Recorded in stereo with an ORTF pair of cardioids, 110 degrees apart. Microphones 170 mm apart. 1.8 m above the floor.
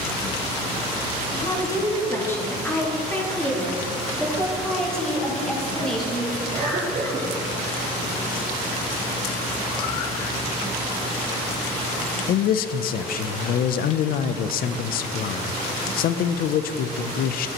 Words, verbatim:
I frankly admit the propriety of the explanation is in this conception, there is undeniably something sublime, something to which we wish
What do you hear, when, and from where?
1.3 s a woman speaking: 25° left, 2.5 m; by 6.4 s straight ahead, 5.5 m
6.5 s a cough: 40° right, 3 m
12.3 s a man speaking: 60° left, 0.6 m